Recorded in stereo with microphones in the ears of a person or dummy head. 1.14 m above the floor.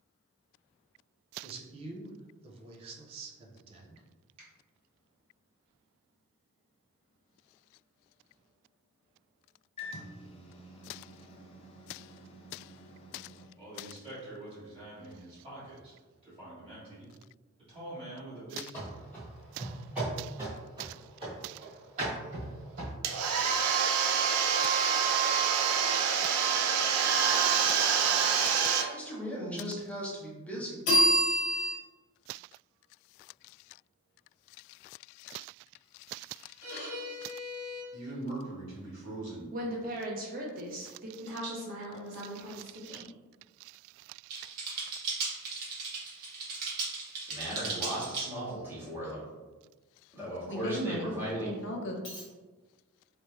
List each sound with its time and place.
1.4 s a man speaking: 35° right (ahead or behind), 0.8 m
4.4 s a finger snap: 35° right (ahead or behind), 1.7 m
9.8 s a microwave: 35° left (ahead or behind), 0.5 m
13.6 s a man speaking: 30° right (ahead or behind), 1.9 m
18.7 s running footsteps: 20° left (ahead or behind), 1.6 m; by 22.9 s 50° right (ahead or behind), 2.5 m
23.0 s a hair dryer: 85° right, 0.6 m
28.9 s a man speaking: 5° left (ahead or behind), 1.0 m
30.9 s a bell: 30° left (ahead or behind), 1.2 m
36.6 s a violin: 50° left (ahead or behind), 1.1 m
37.9 s a man speaking: 60° right (ahead or behind), 2.0 m
39.5 s a woman speaking: 45° right (ahead or behind), 0.8 m
41.2 s a woman speaking: 65° right (ahead or behind), 2.0 m
44.3 s typing on a keyboard: 50° right (ahead or behind), 1.3 m
47.3 s a man speaking: 15° right (ahead or behind), 1.7 m
50.5 s a woman speaking: 65° left (ahead or behind), 0.7 m
52.0 s a dropped coin: 25° left (ahead or behind), 0.7 m